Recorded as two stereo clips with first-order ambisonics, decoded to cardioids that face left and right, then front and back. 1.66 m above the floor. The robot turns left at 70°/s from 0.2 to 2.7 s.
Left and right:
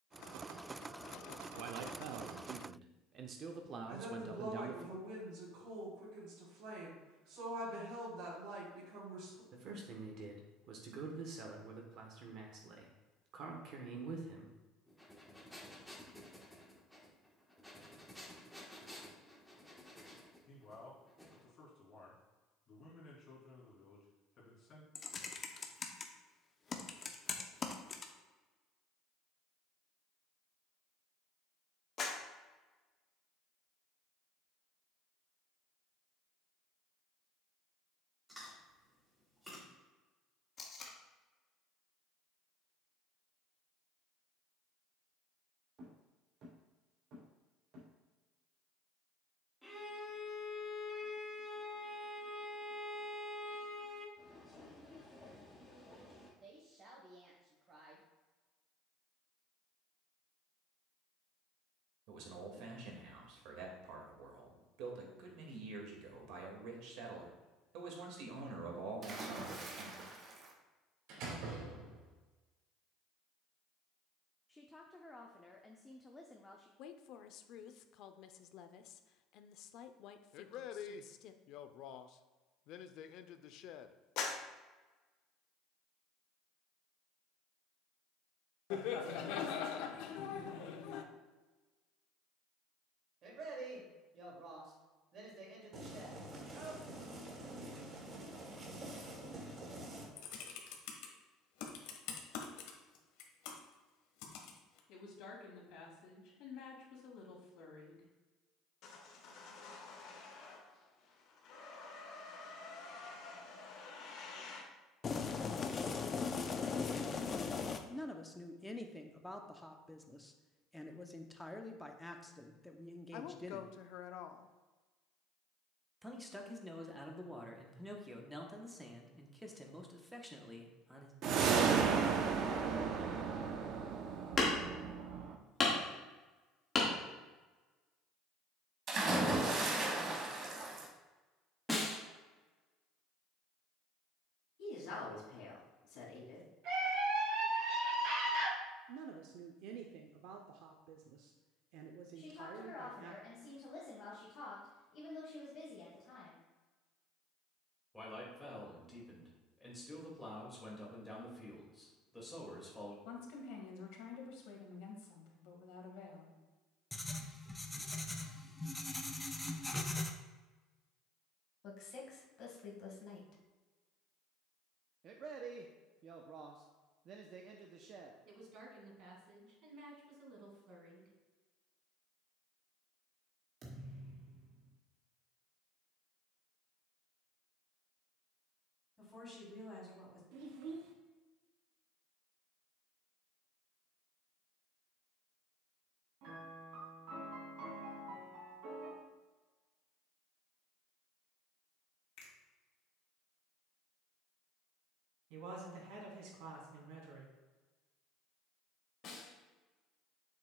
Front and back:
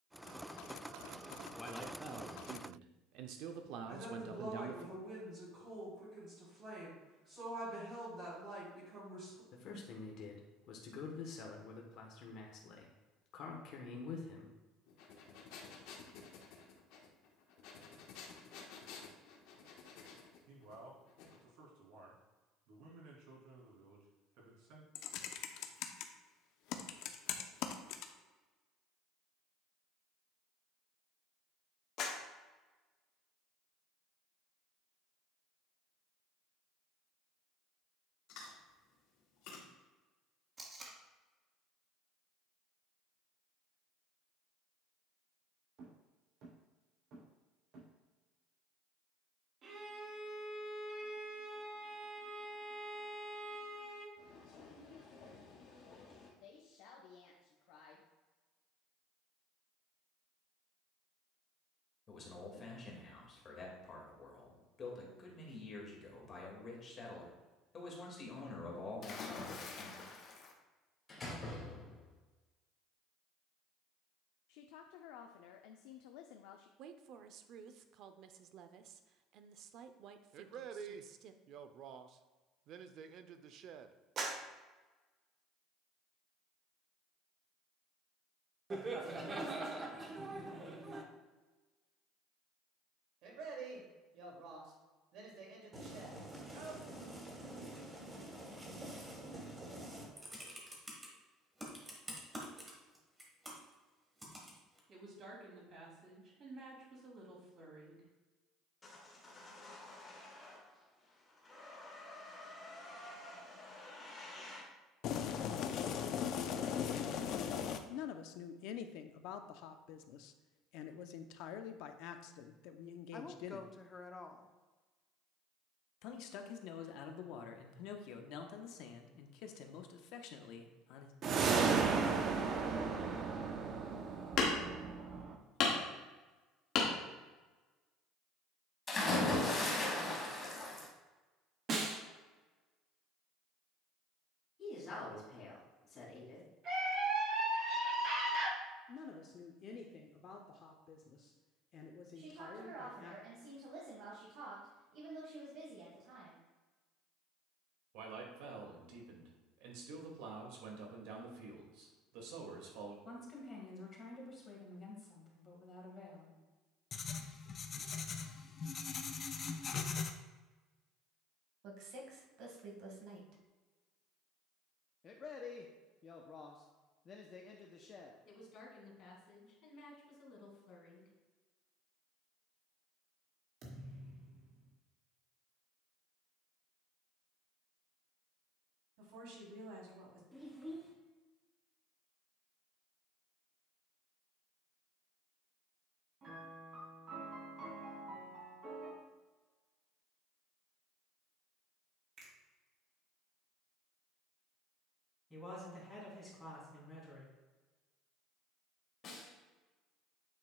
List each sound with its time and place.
1.6 s a man speaking: 70° right, 0.6 m; by 4.9 s 150° right, 0.6 m
3.9 s a woman speaking: 120° right, 3.5 m
9.5 s a man speaking: 45° right, 1.1 m
14.9 s breathing: straight ahead, 1.3 m
20.5 s a man speaking: 150° left, 3 m
24.9 s typing on a keyboard: 20° left, 0.7 m
32.0 s a clap: 35° left, 1.3 m
38.3 s chewing: 5° right, 2.5 m
40.6 s tape being pulled: 120° left, 1.2 m
45.8 s footsteps: 140° right, 3.5 m; by 47.9 s 135° right, 5 m
49.6 s a violin: straight behind, 1.3 m
54.2 s footsteps: 10° left, 2.5 m; by 56.3 s straight ahead, 1.8 m
56.4 s a woman speaking: 25° right, 1.3 m
62.1 s a man speaking: 65° right, 2 m
69.0 s a splash: 40° right, 1.0 m
71.1 s a door slam: 75° right, 3 m
74.5 s a woman speaking: 5° left, 0.6 m
76.8 s a woman speaking: 135° left, 0.6 m
80.3 s a man speaking: 130° left, 0.6 m
84.2 s a clap: 125° left, 1.2 m
88.7 s laughter: 105° left, 1.0 m
93.2 s a man speaking: 140° right, 2.5 m
95.7 s boiling: 115° right, 1.4 m
100.2 s typing on a keyboard: 100° left, 1.4 m
104.9 s a woman speaking: 120° left, 3 m
108.8 s sawing: 75° left, 2.0 m
115.0 s boiling: 25° left, 0.5 m
117.9 s a woman speaking: 5° left, 0.7 m
123.1 s a woman speaking: 70° left, 0.7 m
126.0 s a man speaking: 5° right, 1.0 m
131.2 s a whoosh: 130° right, 0.7 m
134.4 s hammering: 25° left, 1.5 m
138.9 s a splash: 65° right, 1.9 m
141.7 s a snare drum: 175° left, 1.3 m
144.6 s a woman speaking: 65° left, 3 m
146.6 s a scream: 125° right, 3.5 m
148.9 s a woman speaking: 60° right, 0.7 m
152.2 s a woman speaking: 145° left, 1.7 m
157.9 s a man speaking: 175° left, 2 m
163.1 s a woman speaking: 70° left, 1.9 m
166.9 s writing: 10° left, 0.5 m
171.6 s a woman speaking: 140° left, 2.0 m
175.0 s a man speaking: 55° right, 0.7 m
178.2 s a woman speaking: 50° right, 2.5 m
183.6 s a thud: 140° right, 1.9 m
189.0 s a woman speaking: 175° left, 3.5 m
190.3 s a child speaking: 90° right, 1.1 m
196.2 s a piano: 120° right, 2.5 m
202.2 s a finger snap: 120° left, 3 m
205.3 s a man speaking: 85° right, 3 m
209.0 s a snare drum: 45° left, 2 m